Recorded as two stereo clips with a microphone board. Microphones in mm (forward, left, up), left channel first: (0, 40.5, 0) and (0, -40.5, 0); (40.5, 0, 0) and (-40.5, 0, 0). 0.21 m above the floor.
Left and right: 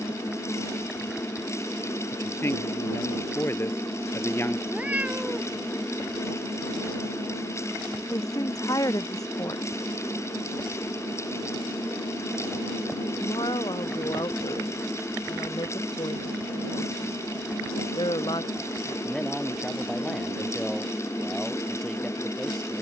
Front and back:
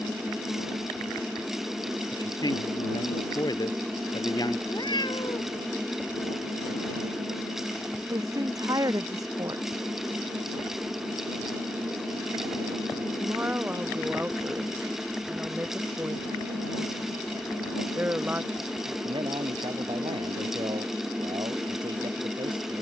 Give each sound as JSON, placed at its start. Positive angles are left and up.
{"t": 2.1, "sound": "a man speaking", "azimuth_deg": 30}
{"t": 4.7, "sound": "a cat meowing", "azimuth_deg": -20}
{"t": 8.1, "sound": "a woman speaking", "azimuth_deg": 135}
{"t": 13.2, "sound": "a woman speaking", "azimuth_deg": 110}
{"t": 19.1, "sound": "a man speaking", "azimuth_deg": 170}